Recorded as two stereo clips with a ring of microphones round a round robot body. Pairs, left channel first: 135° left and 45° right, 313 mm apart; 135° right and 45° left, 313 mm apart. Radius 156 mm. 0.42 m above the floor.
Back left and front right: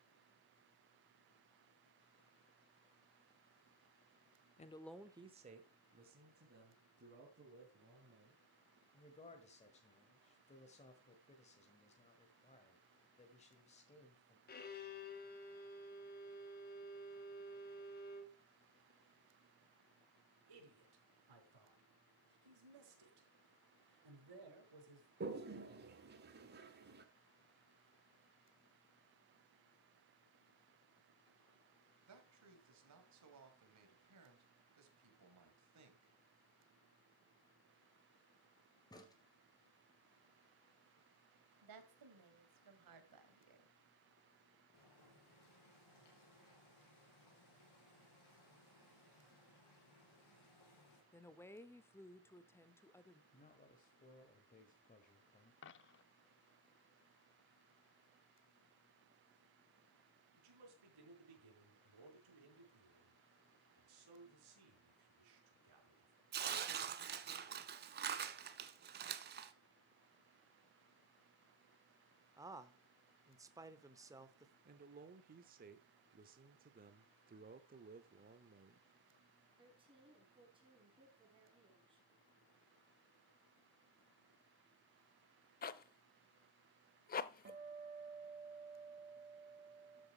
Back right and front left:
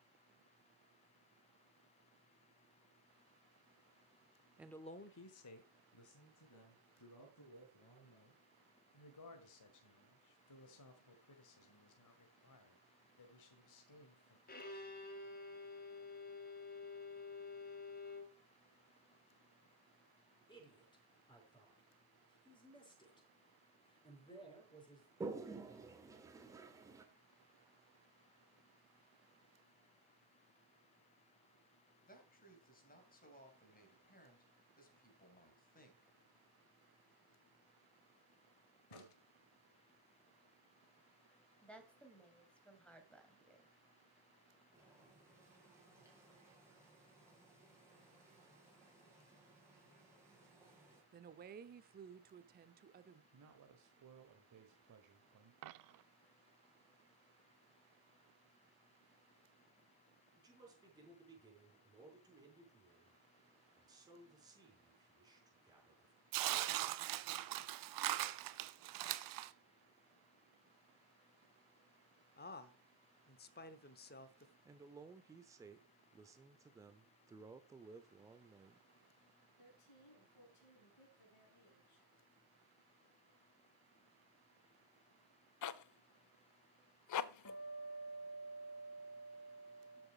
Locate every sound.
4.6 s a man speaking: 115° left, 0.8 m; by 8.4 s 100° right, 5 m
8.9 s a man speaking: 155° right, 1.6 m
14.5 s a violin: straight behind, 1.7 m
20.5 s a man speaking: 60° right, 5.5 m
25.2 s a toilet flushing: 25° right, 1.6 m
32.1 s a man speaking: 75° right, 3 m
38.9 s a crack: 145° right, 2 m
41.6 s a woman speaking: 50° right, 2.5 m
44.7 s boiling: 125° left, 6 m
51.1 s a woman speaking: 60° left, 0.8 m
53.3 s a man speaking: 75° left, 1.6 m
55.6 s a dropped coin: 80° left, 0.6 m
60.4 s a man speaking: 35° right, 5 m
66.3 s tearing paper: 15° left, 1.1 m
72.4 s a man speaking: 115° right, 0.9 m
74.7 s a man speaking: 25° right, 0.8 m
79.6 s a woman speaking: 120° right, 5 m
85.6 s a zipper: 165° right, 0.6 m
87.5 s a guitar: 100° right, 2.5 m